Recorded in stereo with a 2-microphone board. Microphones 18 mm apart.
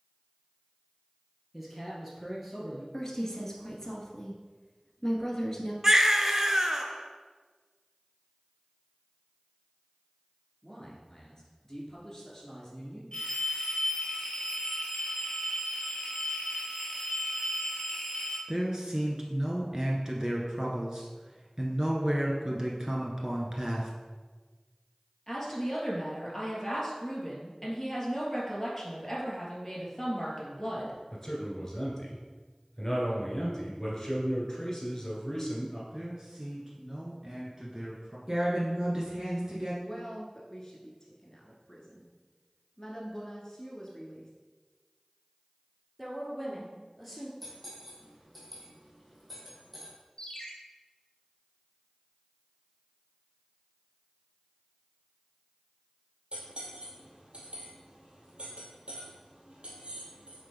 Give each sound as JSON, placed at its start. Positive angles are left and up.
{"t": 1.5, "sound": "a man speaking", "side_deg": -5, "distance_m": 2.0}
{"t": 2.9, "sound": "a woman speaking", "side_deg": 25, "distance_m": 1.5}
{"t": 5.8, "sound": "a baby crying", "side_deg": -20, "distance_m": 0.5}
{"t": 10.6, "sound": "a man speaking", "side_deg": 25, "distance_m": 2.0}
{"t": 13.1, "sound": "a phone ringing", "side_deg": 40, "distance_m": 1.4}
{"t": 18.5, "sound": "a man speaking", "side_deg": -25, "distance_m": 1.2}
{"t": 25.3, "sound": "a woman speaking", "side_deg": 15, "distance_m": 1.8}
{"t": 31.1, "sound": "a man speaking", "side_deg": 30, "distance_m": 1.6}
{"t": 35.9, "sound": "a man speaking", "side_deg": -20, "distance_m": 1.5}
{"t": 38.3, "sound": "a woman speaking", "side_deg": -25, "distance_m": 1.5}
{"t": 39.8, "sound": "a woman speaking", "side_deg": 30, "distance_m": 1.2}
{"t": 46.0, "sound": "a woman speaking", "side_deg": -5, "distance_m": 1.9}
{"t": 47.4, "sound": "cutlery clinking", "side_deg": 0, "distance_m": 2.5}
{"t": 50.2, "sound": "a ringtone", "side_deg": 45, "distance_m": 1.3}
{"t": 56.3, "sound": "cutlery clinking", "side_deg": -60, "distance_m": 1.9}